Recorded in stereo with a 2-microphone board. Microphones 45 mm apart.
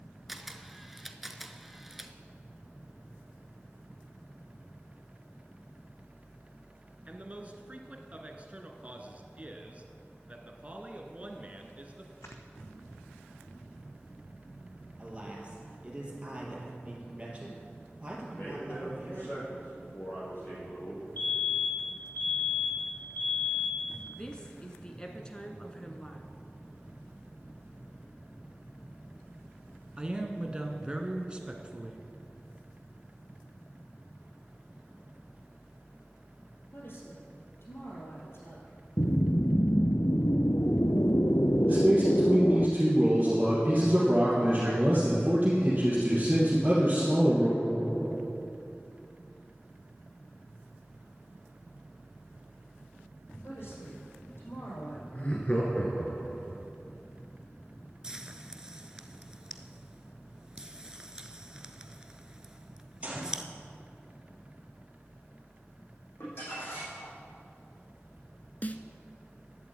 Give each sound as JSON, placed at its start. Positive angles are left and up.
{"t": 0.3, "sound": "a camera shutter", "side_deg": -5, "distance_m": 0.7}
{"t": 7.1, "sound": "a man speaking", "side_deg": -30, "distance_m": 1.2}
{"t": 12.2, "sound": "snoring", "side_deg": 75, "distance_m": 1.6}
{"t": 15.0, "sound": "a man speaking", "side_deg": -25, "distance_m": 3.5}
{"t": 18.3, "sound": "a man speaking", "side_deg": 50, "distance_m": 5.0}
{"t": 21.2, "sound": "a fire alarm", "side_deg": 45, "distance_m": 5.0}
{"t": 24.1, "sound": "a woman speaking", "side_deg": 20, "distance_m": 1.2}
{"t": 30.0, "sound": "a man speaking", "side_deg": -20, "distance_m": 1.1}
{"t": 36.7, "sound": "a woman speaking", "side_deg": 55, "distance_m": 3.5}
{"t": 39.0, "sound": "a whoosh", "side_deg": 80, "distance_m": 0.6}
{"t": 41.7, "sound": "a man speaking", "side_deg": -40, "distance_m": 2.5}
{"t": 53.4, "sound": "a woman speaking", "side_deg": 65, "distance_m": 5.5}
{"t": 55.1, "sound": "laughter", "side_deg": 30, "distance_m": 1.3}
{"t": 58.0, "sound": "frying", "side_deg": -20, "distance_m": 0.7}
{"t": 63.0, "sound": "a gunshot", "side_deg": -35, "distance_m": 2.0}
{"t": 66.2, "sound": "crumpling", "side_deg": 55, "distance_m": 5.5}
{"t": 68.6, "sound": "a snare drum", "side_deg": 40, "distance_m": 0.7}